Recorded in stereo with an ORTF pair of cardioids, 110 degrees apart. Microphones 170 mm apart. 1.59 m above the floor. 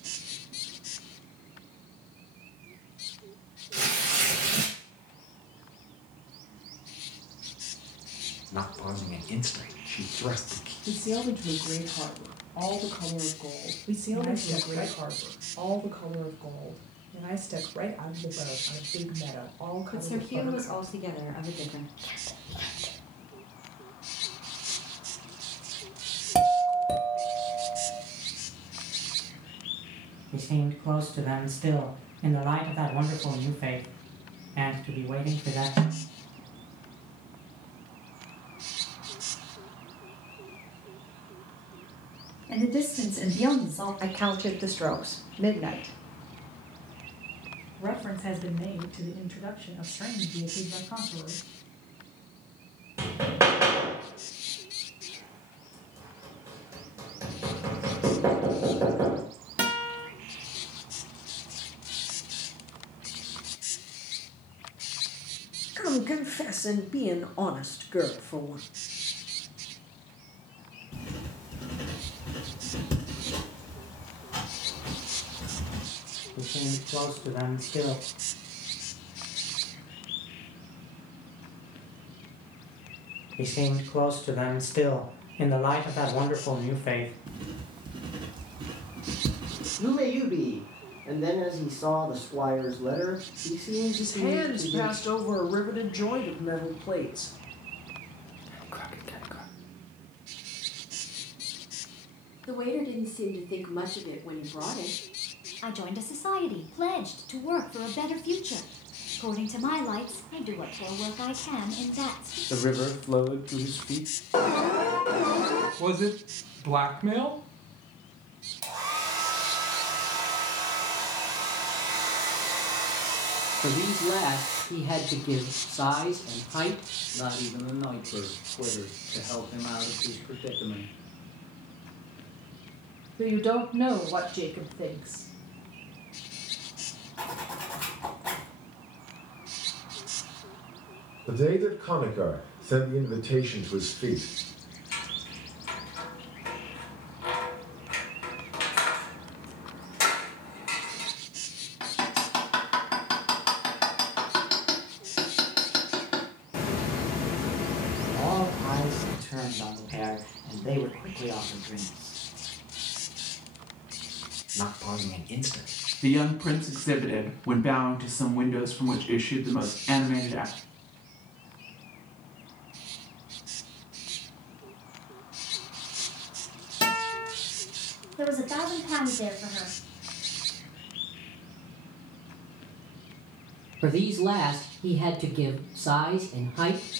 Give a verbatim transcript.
Not pausing an instant, she thrust the key. We sailed into a great harbor, all the color of gold. We sailed into a great harbor, all the color of gold. And I stepped right out of the boat on a big meadow, all covered with buttercups. But Sir Hugh was altogether of a different type. He seemed close to them still, in the light of that wonderful new faith, and to be waiting for that. In the distance and beyond the zone, I counted the strokes. Midnight. Reference has been made to the introduction of strange deities by conquerors. Come, confess and be an honest girl for once. We seemed close to them still. He seemed close to them still, in the light of that wonderful new faith. Who may you be? And then as he saw the squire's letter, he seemed his hands passed over a riveted joint of metal plates. The waiter didn't seem to think much of it when he brought it. I joined a society, pledged to work for a better future. According to my lights, I do what poor work I can in that. The river flowed to his feet. Was it blackmail? For these last, he had to give size and height. Not even a nightbird twittered to help him out of his predicament. So you don't know what Jacob thinks. The day that Connachar sent the invitation to his feast, all eyes turned on the pair, and they were quickly offered drinks. Not pausing an instant. The young prince exhibited when bowing to some windows from which issued the most animated act. There was a thousand pounds there for her. For these last, he had to give size and height.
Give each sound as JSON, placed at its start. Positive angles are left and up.
{"t": 3.7, "sound": "tearing paper", "azimuth_deg": -55, "distance_m": 0.8}
{"t": 8.5, "sound": "a man speaking", "azimuth_deg": 55, "distance_m": 0.6}
{"t": 10.9, "sound": "a woman speaking", "azimuth_deg": 55, "distance_m": 0.9}
{"t": 13.9, "sound": "a woman speaking", "azimuth_deg": -45, "distance_m": 0.7}
{"t": 19.9, "sound": "a woman speaking", "azimuth_deg": 35, "distance_m": 0.7}
{"t": 22.0, "sound": "whispering", "azimuth_deg": 20, "distance_m": 0.9}
{"t": 26.4, "sound": "a doorbell", "azimuth_deg": 0, "distance_m": 0.6}
{"t": 30.3, "sound": "a man speaking", "azimuth_deg": -60, "distance_m": 0.9}
{"t": 35.8, "sound": "a snare drum", "azimuth_deg": -50, "distance_m": 0.8}
{"t": 42.5, "sound": "a woman speaking", "azimuth_deg": 10, "distance_m": 1.1}
{"t": 44.0, "sound": "a woman speaking", "azimuth_deg": -15, "distance_m": 0.7}
{"t": 47.8, "sound": "a woman speaking", "azimuth_deg": 10, "distance_m": 1.1}
{"t": 53.0, "sound": "hammering", "azimuth_deg": -15, "distance_m": 0.6}
{"t": 59.6, "sound": "a guitar", "azimuth_deg": -10, "distance_m": 0.5}
{"t": 65.8, "sound": "a woman speaking", "azimuth_deg": 15, "distance_m": 0.6}
{"t": 70.9, "sound": "writing", "azimuth_deg": 20, "distance_m": 0.9}
{"t": 76.4, "sound": "a man speaking", "azimuth_deg": 60, "distance_m": 0.5}
{"t": 83.4, "sound": "a man speaking", "azimuth_deg": 45, "distance_m": 0.7}
{"t": 87.3, "sound": "writing", "azimuth_deg": -30, "distance_m": 0.6}
{"t": 89.8, "sound": "a man speaking", "azimuth_deg": 0, "distance_m": 0.7}
{"t": 94.0, "sound": "a woman speaking", "azimuth_deg": 25, "distance_m": 0.5}
{"t": 98.5, "sound": "whispering", "azimuth_deg": 15, "distance_m": 0.6}
{"t": 102.5, "sound": "a woman speaking", "azimuth_deg": 25, "distance_m": 0.6}
{"t": 105.6, "sound": "a woman speaking", "azimuth_deg": 40, "distance_m": 0.6}
{"t": 112.5, "sound": "a man speaking", "azimuth_deg": 30, "distance_m": 0.5}
{"t": 114.3, "sound": "an alarm", "azimuth_deg": 50, "distance_m": 0.6}
{"t": 115.8, "sound": "a man speaking", "azimuth_deg": -45, "distance_m": 0.6}
{"t": 118.6, "sound": "a hair dryer", "azimuth_deg": -20, "distance_m": 0.6}
{"t": 123.6, "sound": "a man speaking", "azimuth_deg": 20, "distance_m": 0.6}
{"t": 127.1, "sound": "a man speaking", "azimuth_deg": 65, "distance_m": 0.8}
{"t": 133.2, "sound": "a woman speaking", "azimuth_deg": -30, "distance_m": 0.5}
{"t": 137.2, "sound": "a zipper", "azimuth_deg": 10, "distance_m": 1.1}
{"t": 141.3, "sound": "a man speaking", "azimuth_deg": -25, "distance_m": 0.7}
{"t": 144.9, "sound": "scissors", "azimuth_deg": 70, "distance_m": 0.7}
{"t": 151.8, "sound": "hammering", "azimuth_deg": 30, "distance_m": 0.9}
{"t": 156.5, "sound": "a hiss", "azimuth_deg": 60, "distance_m": 0.6}
{"t": 158.2, "sound": "a man speaking", "azimuth_deg": 5, "distance_m": 1.0}
{"t": 164.6, "sound": "a man speaking", "azimuth_deg": 45, "distance_m": 0.6}
{"t": 166.0, "sound": "a woman speaking", "azimuth_deg": 10, "distance_m": 1.1}
{"t": 176.8, "sound": "a guitar", "azimuth_deg": 30, "distance_m": 0.7}
{"t": 178.2, "sound": "a woman speaking", "azimuth_deg": -20, "distance_m": 0.8}
{"t": 183.8, "sound": "a man speaking", "azimuth_deg": -60, "distance_m": 0.6}